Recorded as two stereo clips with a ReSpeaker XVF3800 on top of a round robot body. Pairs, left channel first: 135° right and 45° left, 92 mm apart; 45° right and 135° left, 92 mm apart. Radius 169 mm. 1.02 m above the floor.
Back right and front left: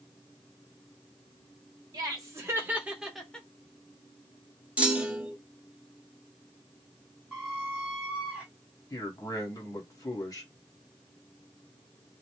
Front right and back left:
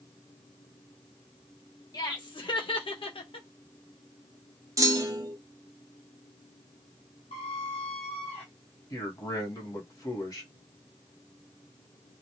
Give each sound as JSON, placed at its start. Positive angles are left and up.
{"t": 1.9, "sound": "laughter", "azimuth_deg": -5, "distance_m": 1.3}
{"t": 4.8, "sound": "a clunk", "azimuth_deg": 115, "distance_m": 0.7}
{"t": 7.3, "sound": "a squeak", "azimuth_deg": -35, "distance_m": 0.8}
{"t": 8.9, "sound": "a man speaking", "azimuth_deg": -90, "distance_m": 1.3}